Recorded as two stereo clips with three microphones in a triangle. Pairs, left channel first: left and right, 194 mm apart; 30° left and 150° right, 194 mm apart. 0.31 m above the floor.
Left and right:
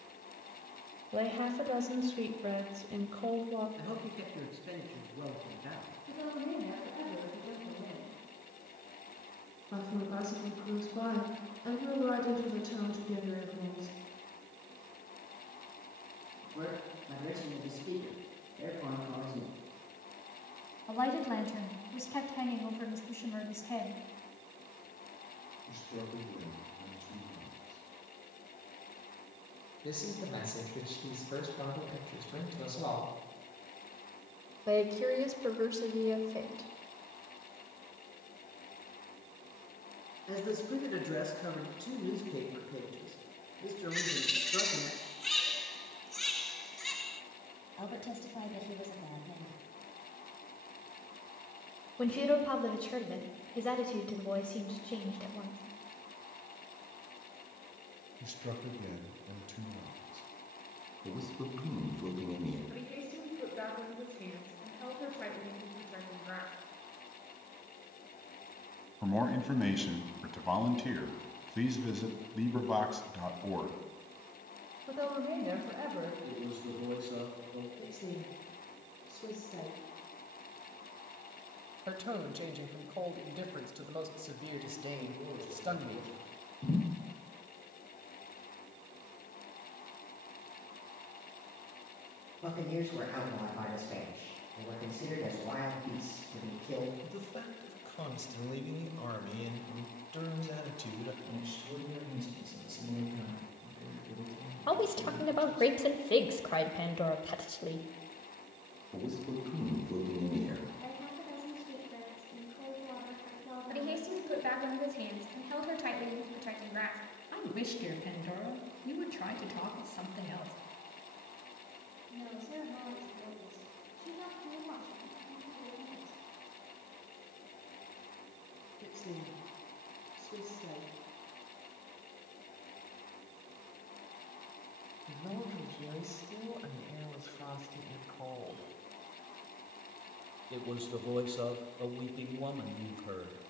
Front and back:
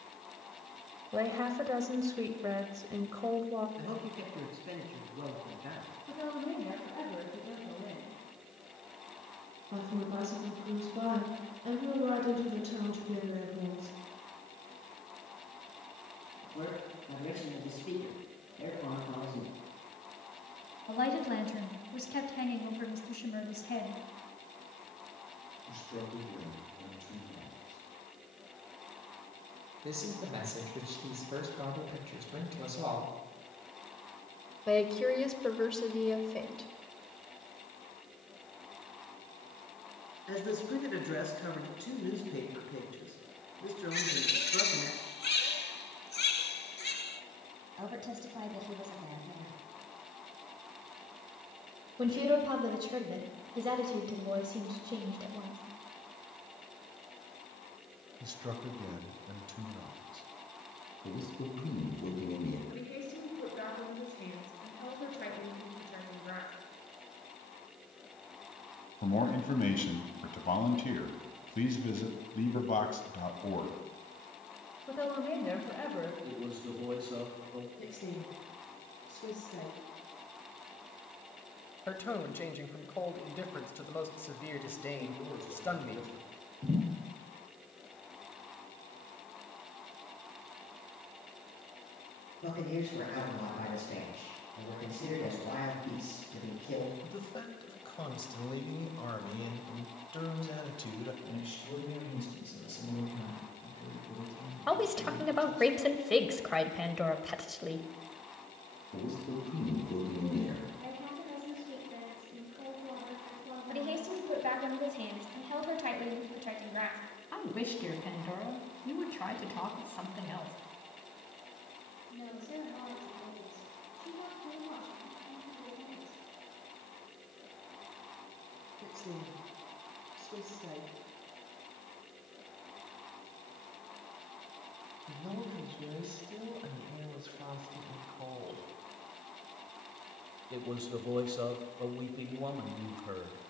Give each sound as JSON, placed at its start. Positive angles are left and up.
{"t": 1.1, "sound": "a woman speaking", "azimuth_deg": -90, "distance_m": 1.2}
{"t": 3.8, "sound": "a man speaking", "azimuth_deg": -115, "distance_m": 2.5}
{"t": 6.1, "sound": "a woman speaking", "azimuth_deg": 90, "distance_m": 3.0}
{"t": 9.7, "sound": "a woman speaking", "azimuth_deg": 160, "distance_m": 4.0}
{"t": 16.4, "sound": "a man speaking", "azimuth_deg": -20, "distance_m": 7.0}
{"t": 20.9, "sound": "a woman speaking", "azimuth_deg": 15, "distance_m": 1.8}
{"t": 25.7, "sound": "a man speaking", "azimuth_deg": 75, "distance_m": 8.0}
{"t": 29.8, "sound": "a man speaking", "azimuth_deg": 155, "distance_m": 4.5}
{"t": 34.7, "sound": "a woman speaking", "azimuth_deg": -55, "distance_m": 1.2}
{"t": 40.3, "sound": "a man speaking", "azimuth_deg": 25, "distance_m": 3.5}
{"t": 43.9, "sound": "a bird", "azimuth_deg": 0, "distance_m": 0.6}
{"t": 47.8, "sound": "a woman speaking", "azimuth_deg": 145, "distance_m": 1.9}
{"t": 52.0, "sound": "a woman speaking", "azimuth_deg": 165, "distance_m": 1.5}
{"t": 58.2, "sound": "a man speaking", "azimuth_deg": -95, "distance_m": 1.4}
{"t": 61.0, "sound": "a man speaking", "azimuth_deg": 0, "distance_m": 2.5}
{"t": 62.7, "sound": "a woman speaking", "azimuth_deg": 10, "distance_m": 4.5}
{"t": 69.0, "sound": "a man speaking", "azimuth_deg": 0, "distance_m": 1.5}
{"t": 74.9, "sound": "a woman speaking", "azimuth_deg": -40, "distance_m": 1.6}
{"t": 76.2, "sound": "a man speaking", "azimuth_deg": -85, "distance_m": 4.5}
{"t": 77.8, "sound": "a woman speaking", "azimuth_deg": 25, "distance_m": 4.5}
{"t": 81.9, "sound": "a man speaking", "azimuth_deg": -45, "distance_m": 1.2}
{"t": 85.0, "sound": "a man speaking", "azimuth_deg": -40, "distance_m": 3.5}
{"t": 86.6, "sound": "a thud", "azimuth_deg": 155, "distance_m": 6.0}
{"t": 92.4, "sound": "a man speaking", "azimuth_deg": 10, "distance_m": 9.0}
{"t": 97.0, "sound": "a man speaking", "azimuth_deg": 70, "distance_m": 1.6}
{"t": 101.2, "sound": "a man speaking", "azimuth_deg": -25, "distance_m": 6.0}
{"t": 104.7, "sound": "a woman speaking", "azimuth_deg": 120, "distance_m": 0.9}
{"t": 108.9, "sound": "a man speaking", "azimuth_deg": -5, "distance_m": 5.5}
{"t": 110.8, "sound": "a woman speaking", "azimuth_deg": 165, "distance_m": 6.5}
{"t": 113.7, "sound": "a woman speaking", "azimuth_deg": -110, "distance_m": 1.8}
{"t": 117.3, "sound": "a woman speaking", "azimuth_deg": 110, "distance_m": 2.0}
{"t": 122.1, "sound": "a woman speaking", "azimuth_deg": -20, "distance_m": 6.0}
{"t": 128.8, "sound": "a woman speaking", "azimuth_deg": 140, "distance_m": 3.5}
{"t": 135.1, "sound": "a woman speaking", "azimuth_deg": 160, "distance_m": 1.8}
{"t": 140.5, "sound": "a man speaking", "azimuth_deg": -110, "distance_m": 1.4}